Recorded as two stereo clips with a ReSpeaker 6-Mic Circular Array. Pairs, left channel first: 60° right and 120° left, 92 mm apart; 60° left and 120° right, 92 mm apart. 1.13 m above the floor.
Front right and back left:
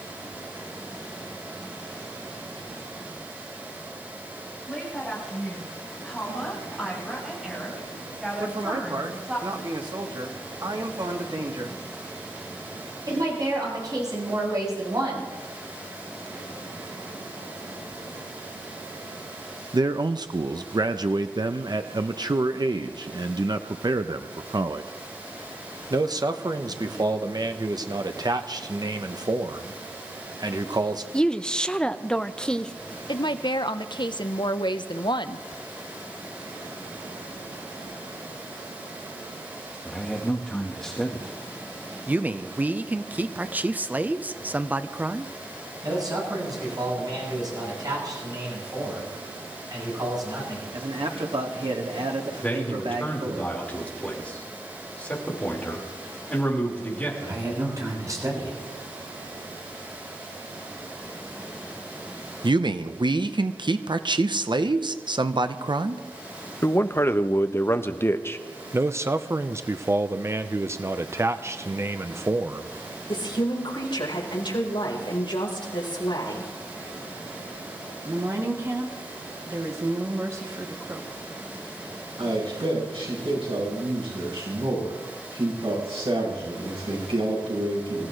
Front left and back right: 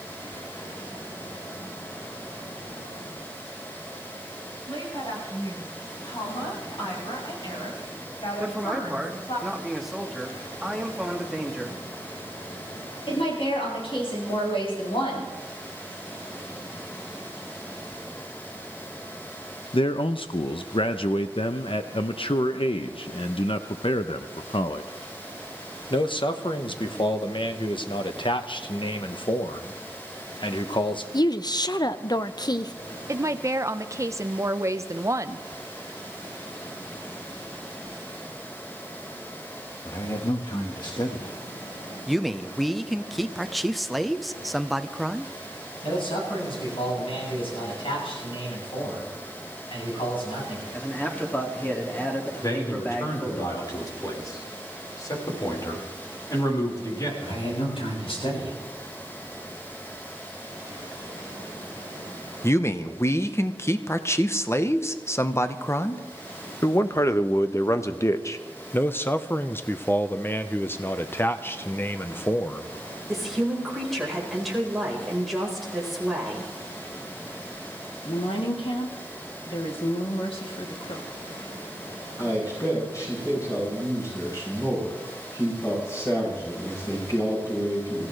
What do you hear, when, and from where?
4.7 s a woman speaking: 30° left, 10 m; by 9.4 s 40° left, 7 m
8.4 s a man speaking: 155° left, 2 m
13.1 s a woman speaking: 75° left, 8 m
19.7 s a man speaking: 80° left, 0.6 m
25.9 s a man speaking: 80° left, 1.0 m
31.1 s a woman speaking: 20° left, 0.6 m
33.1 s a woman speaking: 70° right, 0.7 m
39.9 s a man speaking: 25° left, 1.3 m
42.1 s a man speaking: 150° left, 0.7 m
45.8 s a man speaking: 75° left, 9.5 m
50.7 s a man speaking: 130° left, 2 m
52.4 s a man speaking: 15° left, 4.5 m
57.2 s a man speaking: 65° left, 7 m
62.4 s a man speaking: 115° left, 0.8 m
66.6 s a man speaking: 5° left, 0.9 m
68.7 s a man speaking: 100° left, 0.7 m
73.1 s a woman speaking: 30° right, 4 m
78.0 s a woman speaking: 65° left, 2.5 m
82.2 s a man speaking: 115° left, 9 m